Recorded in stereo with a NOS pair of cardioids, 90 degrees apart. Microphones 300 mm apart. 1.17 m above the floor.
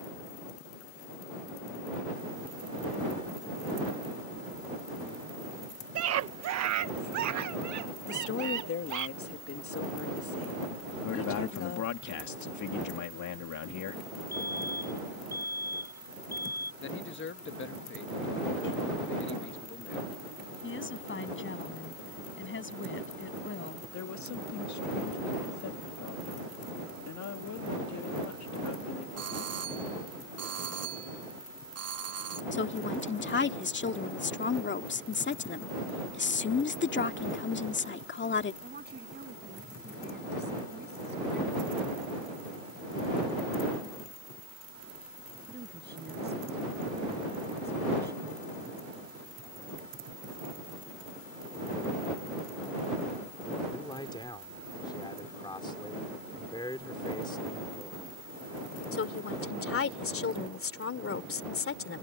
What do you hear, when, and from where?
6.0 s a scream: 50° right; by 9.1 s 70° right
8.1 s a woman speaking: 45° left
11.0 s a man speaking: 70° left
14.3 s a fire alarm: 10° right
16.8 s a man speaking: 40° left
20.6 s a woman speaking: 40° left
23.9 s a woman speaking: 65° left
29.2 s a doorbell: 55° right
32.5 s a woman speaking: 35° left
38.6 s a woman speaking: 35° right
45.5 s a woman speaking: 30° right
53.7 s a man speaking: 15° left
58.9 s a woman speaking: 45° left